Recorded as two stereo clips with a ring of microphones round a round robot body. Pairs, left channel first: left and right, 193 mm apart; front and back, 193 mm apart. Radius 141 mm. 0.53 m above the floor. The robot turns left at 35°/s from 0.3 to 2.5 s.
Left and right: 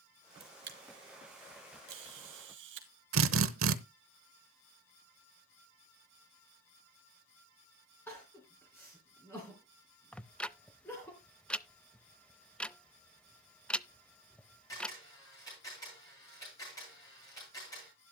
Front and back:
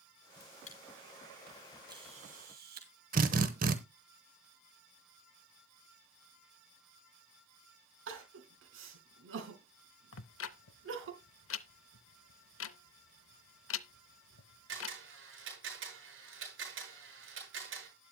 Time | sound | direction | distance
0.4 | a camera shutter | 55° right | 2.5 m
3.1 | a drill | 120° right | 0.8 m
8.1 | crying | 170° left | 3.5 m
10.1 | ticking | 5° left | 0.8 m
14.7 | a camera shutter | 165° left | 8.5 m